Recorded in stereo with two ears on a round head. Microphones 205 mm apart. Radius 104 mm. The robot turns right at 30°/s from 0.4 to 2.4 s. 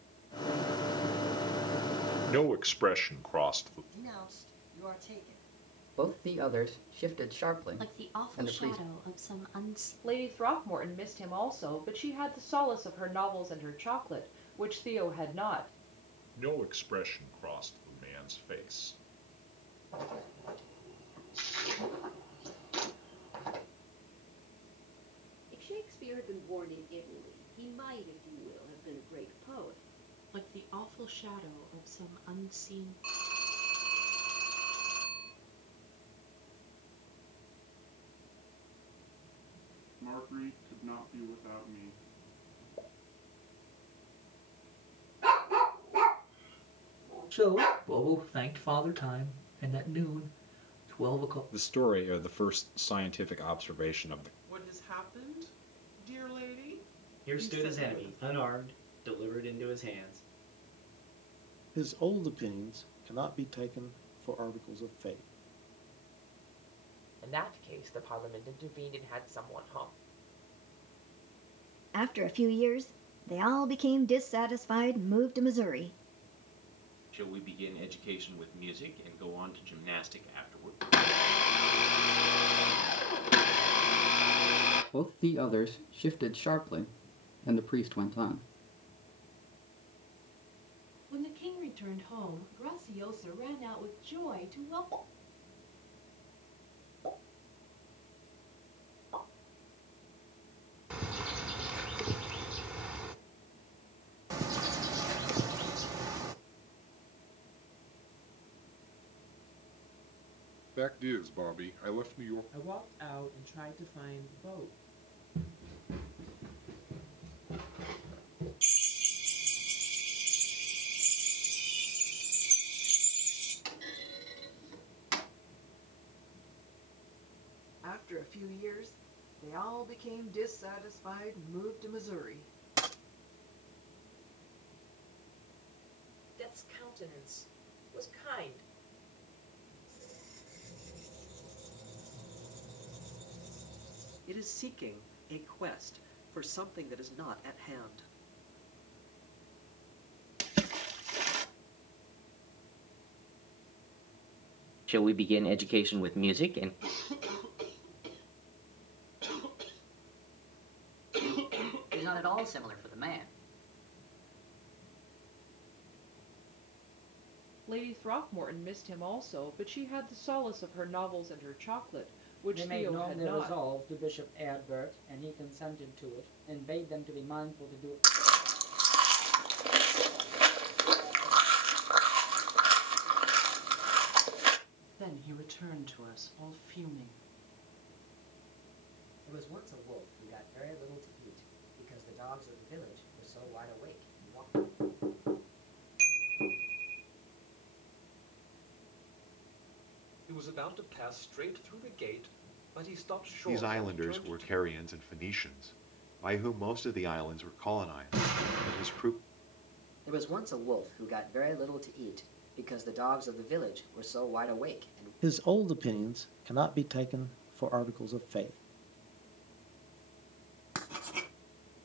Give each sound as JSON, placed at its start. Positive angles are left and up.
{"t": 2.3, "sound": "a man speaking", "side_deg": 0, "distance_m": 0.9}
{"t": 3.9, "sound": "a man speaking", "side_deg": -60, "distance_m": 5.0}
{"t": 6.0, "sound": "a man speaking", "side_deg": -35, "distance_m": 1.5}
{"t": 7.8, "sound": "a woman speaking", "side_deg": -65, "distance_m": 4.0}
{"t": 10.0, "sound": "a woman speaking", "side_deg": -5, "distance_m": 1.5}
{"t": 16.4, "sound": "a man speaking", "side_deg": -50, "distance_m": 2.0}
{"t": 19.9, "sound": "a splash", "side_deg": -25, "distance_m": 7.0}
{"t": 25.5, "sound": "a woman speaking", "side_deg": -40, "distance_m": 1.8}
{"t": 30.3, "sound": "a woman speaking", "side_deg": -50, "distance_m": 5.5}
{"t": 33.0, "sound": "a phone ringing", "side_deg": -10, "distance_m": 6.0}
{"t": 40.0, "sound": "a man speaking", "side_deg": -70, "distance_m": 4.5}
{"t": 42.8, "sound": "a pop", "side_deg": 15, "distance_m": 1.1}
{"t": 45.2, "sound": "a dog barking", "side_deg": -55, "distance_m": 6.0}
{"t": 47.3, "sound": "a man speaking", "side_deg": -25, "distance_m": 8.0}
{"t": 51.5, "sound": "a man speaking", "side_deg": 30, "distance_m": 0.6}
{"t": 54.5, "sound": "a woman speaking", "side_deg": -75, "distance_m": 2.5}
{"t": 57.3, "sound": "a man speaking", "side_deg": -40, "distance_m": 5.5}
{"t": 61.8, "sound": "a man speaking", "side_deg": -25, "distance_m": 0.9}
{"t": 67.2, "sound": "a woman speaking", "side_deg": -20, "distance_m": 1.9}
{"t": 71.9, "sound": "a woman speaking", "side_deg": -30, "distance_m": 0.7}
{"t": 77.1, "sound": "a man speaking", "side_deg": -65, "distance_m": 3.5}
{"t": 80.8, "sound": "a blender", "side_deg": 35, "distance_m": 0.7}
{"t": 84.9, "sound": "a man speaking", "side_deg": 25, "distance_m": 1.1}
{"t": 91.1, "sound": "a woman speaking", "side_deg": -30, "distance_m": 5.5}
{"t": 94.9, "sound": "a pop", "side_deg": -25, "distance_m": 7.5}
{"t": 100.9, "sound": "a bird", "side_deg": -5, "distance_m": 0.9}
{"t": 104.3, "sound": "a bird", "side_deg": -15, "distance_m": 0.8}
{"t": 110.8, "sound": "a man speaking", "side_deg": -40, "distance_m": 0.9}
{"t": 112.5, "sound": "a woman speaking", "side_deg": -10, "distance_m": 3.5}
{"t": 115.3, "sound": "running footsteps", "side_deg": -60, "distance_m": 3.0}
{"t": 118.6, "sound": "a drill", "side_deg": -60, "distance_m": 3.5}
{"t": 123.7, "sound": "a clunk", "side_deg": -70, "distance_m": 3.0}
{"t": 127.8, "sound": "a woman speaking", "side_deg": -10, "distance_m": 7.5}
{"t": 132.8, "sound": "a dropped coin", "side_deg": -15, "distance_m": 0.8}
{"t": 136.4, "sound": "a woman speaking", "side_deg": -40, "distance_m": 8.5}
{"t": 139.7, "sound": "a squeak", "side_deg": -30, "distance_m": 8.0}
{"t": 144.3, "sound": "a man speaking", "side_deg": -50, "distance_m": 1.9}
{"t": 150.4, "sound": "a splash", "side_deg": -30, "distance_m": 0.8}
{"t": 154.9, "sound": "a man speaking", "side_deg": -10, "distance_m": 0.7}
{"t": 156.8, "sound": "a cough", "side_deg": -60, "distance_m": 5.0}
{"t": 161.9, "sound": "a man speaking", "side_deg": -80, "distance_m": 4.0}
{"t": 167.7, "sound": "a woman speaking", "side_deg": -30, "distance_m": 1.2}
{"t": 172.5, "sound": "a man speaking", "side_deg": -10, "distance_m": 5.5}
{"t": 178.0, "sound": "chewing", "side_deg": -25, "distance_m": 0.6}
{"t": 185.0, "sound": "a woman speaking", "side_deg": -55, "distance_m": 4.0}
{"t": 189.3, "sound": "a man speaking", "side_deg": -15, "distance_m": 4.0}
{"t": 194.5, "sound": "knocking", "side_deg": -25, "distance_m": 6.5}
{"t": 196.0, "sound": "a chime", "side_deg": -30, "distance_m": 7.5}
{"t": 200.3, "sound": "a man speaking", "side_deg": -60, "distance_m": 2.5}
{"t": 203.5, "sound": "a man speaking", "side_deg": 5, "distance_m": 1.0}
{"t": 208.1, "sound": "an explosion", "side_deg": -70, "distance_m": 3.0}
{"t": 210.1, "sound": "a man speaking", "side_deg": -75, "distance_m": 2.5}
{"t": 215.2, "sound": "a man speaking", "side_deg": -25, "distance_m": 0.5}
{"t": 220.8, "sound": "writing", "side_deg": -10, "distance_m": 1.7}